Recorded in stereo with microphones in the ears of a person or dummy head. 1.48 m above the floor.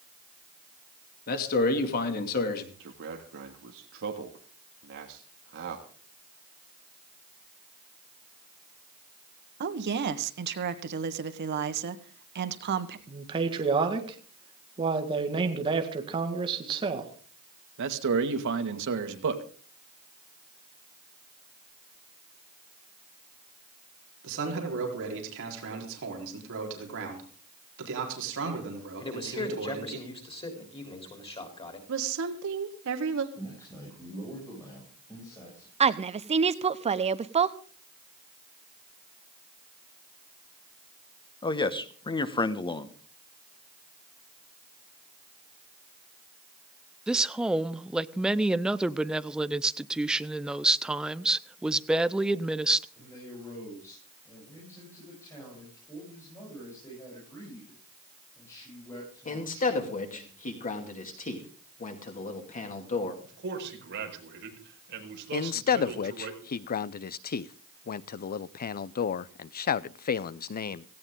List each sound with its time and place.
1.3 s a man speaking: 55° left (ahead or behind), 2.5 m
2.8 s a man speaking: 65° right (ahead or behind), 1.9 m
9.6 s a woman speaking: 60° right (ahead or behind), 1.5 m
13.1 s a man speaking: 25° right (ahead or behind), 1.8 m
17.8 s a man speaking: 75° right (ahead or behind), 2.0 m
24.2 s a man speaking: 70° right (ahead or behind), 4 m
29.0 s a man speaking: 25° left (ahead or behind), 3.5 m
31.9 s a woman speaking: 75° right (ahead or behind), 1.6 m
33.4 s a man speaking: 20° left (ahead or behind), 8 m
35.8 s a woman speaking: 35° right (ahead or behind), 0.8 m
41.4 s a man speaking: 20° left (ahead or behind), 1.1 m
47.1 s a woman speaking: centre (ahead or behind), 0.6 m
53.0 s a man speaking: 20° left (ahead or behind), 9 m
59.2 s a man speaking: 40° left (ahead or behind), 2.5 m
63.2 s a man speaking: 55° right (ahead or behind), 5 m
65.3 s a man speaking: 45° left (ahead or behind), 0.5 m